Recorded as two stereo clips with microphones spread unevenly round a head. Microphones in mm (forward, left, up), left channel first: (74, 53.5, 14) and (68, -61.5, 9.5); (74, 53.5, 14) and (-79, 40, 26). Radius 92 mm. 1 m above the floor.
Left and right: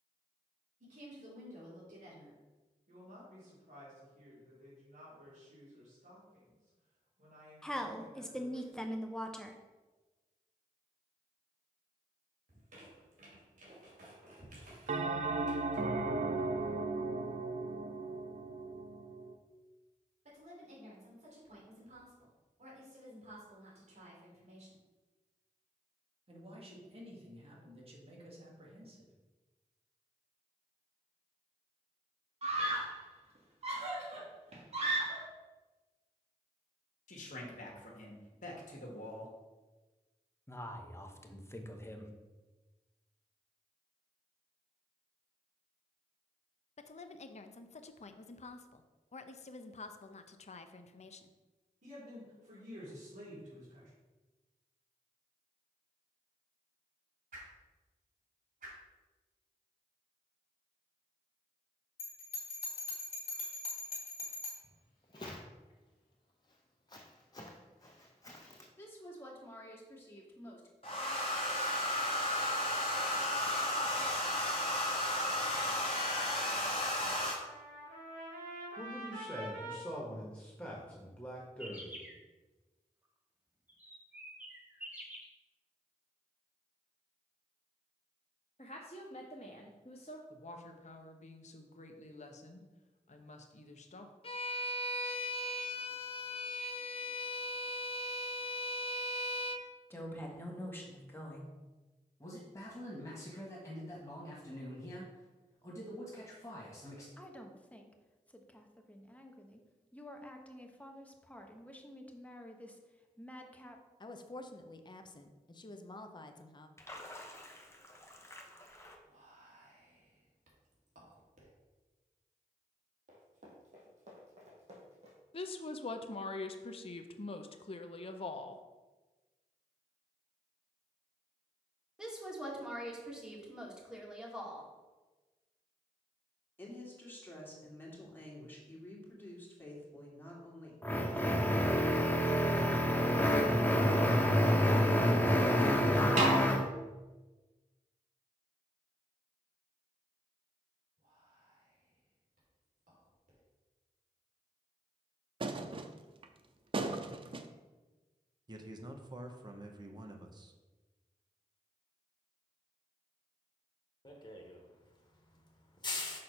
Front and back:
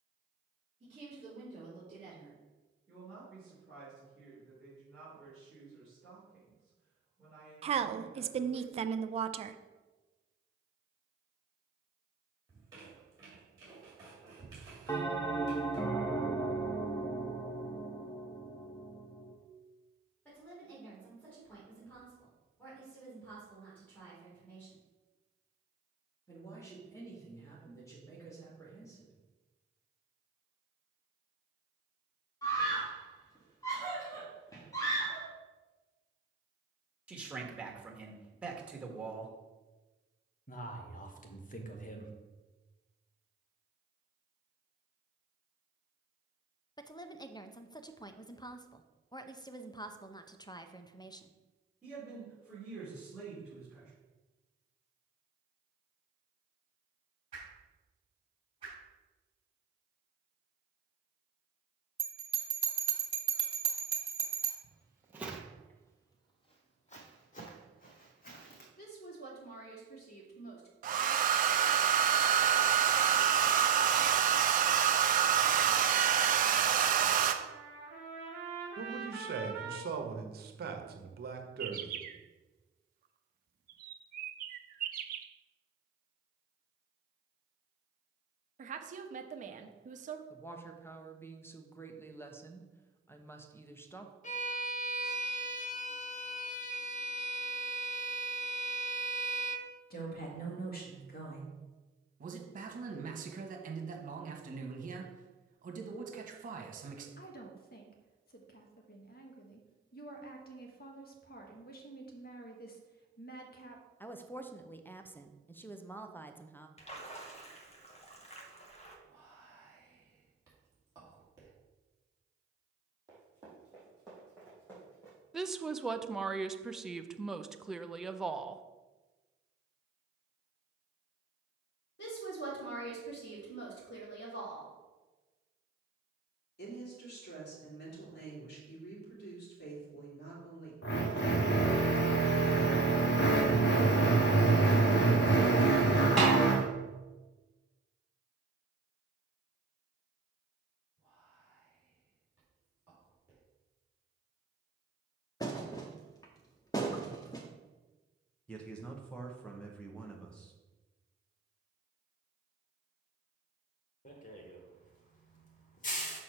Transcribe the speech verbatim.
He came to the window and looked in at her. You will not be surprised to hear that they do not wear shoes or stockings. When I Hell is beneath them in the water. But to live in ignorance on such a point was impossible, or at least it was impossible not to try for information. And why should anything happen that should make us apprehensive? She shrank back from him, back to the wall. I often think of him. But to live in ignorance on such a point was impossible, or at least it was impossible not to try for information. He had been for years a slave to his passion. This was what Marius perceived most. Who would you say you saw one in the spats of the black dirt? Perhaps you have met the man who is so... The water power being so greatly lessened, I must either stop... Job had no notion of going. Was it battle and massacre that ended that long afternoon here? Or did the woods catch fire some ex- I don't think, said Catherine angrily, you are acting a father's part in wishing me to marry this madcap... I was fortunately absent, and she was mollified somehow. This was what Marius perceived most clearly of all. This was what Marius perceived most clearly of all. In his distress and mental anguish, he reproduced faithfully not only... Yet he is not far from every one of us. Okay.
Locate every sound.
0.8 s a woman speaking: 115° right, 3.5 m
2.9 s a woman speaking: 85° right, 3 m
7.6 s a woman speaking: 170° left, 0.5 m
12.5 s a squeak: 105° right, 2 m
14.9 s a bell: 70° right, 0.6 m
20.2 s a woman speaking: 75° right, 3 m
26.3 s a man speaking: 65° right, 2 m
32.4 s a scream: 65° right, 1.5 m
37.1 s a man speaking: 100° left, 1.5 m
40.5 s a man speaking: 20° left, 1.1 m
46.8 s a woman speaking: 65° left, 0.7 m
51.8 s a man speaking: 85° right, 3 m
57.3 s a whoosh: 115° right, 2 m
62.0 s a bell: 135° left, 1.4 m
64.6 s footsteps: 140° left, 1.4 m; by 68.7 s 30° left, 3 m
68.8 s a woman speaking: 20° left, 2.5 m
70.8 s a hair dryer: 150° left, 0.7 m
77.4 s a trumpet: 100° right, 3.5 m
78.8 s a man speaking: 170° left, 1.2 m
81.6 s a bird: 170° right, 0.6 m
88.6 s a woman speaking: 145° left, 1.0 m
90.3 s a woman speaking: 80° left, 0.9 m
94.2 s a violin: 50° left, 0.7 m
99.9 s a woman speaking: 15° left, 2 m
102.2 s a man speaking: 155° left, 1.5 m
107.2 s a woman speaking: 10° left, 1.2 m
114.0 s a woman speaking: 70° left, 0.6 m
116.8 s a splash: 25° left, 1.1 m
119.1 s whispering: 100° right, 2.5 m
123.1 s running footsteps: 105° right, 2.5 m; by 125.2 s 70° right, 3 m
125.3 s a woman speaking: 95° left, 0.5 m
132.0 s a woman speaking: 10° right, 2 m
136.6 s a woman speaking: 15° left, 2.5 m
140.8 s a drill: 15° left, 1.0 m
146.2 s a snare drum: 85° right, 1.9 m
151.0 s whispering: 95° right, 3 m
155.4 s a thud: 65° right, 0.5 m
158.5 s a man speaking: 70° right, 0.9 m
164.1 s a rattle: 40° left, 1.2 m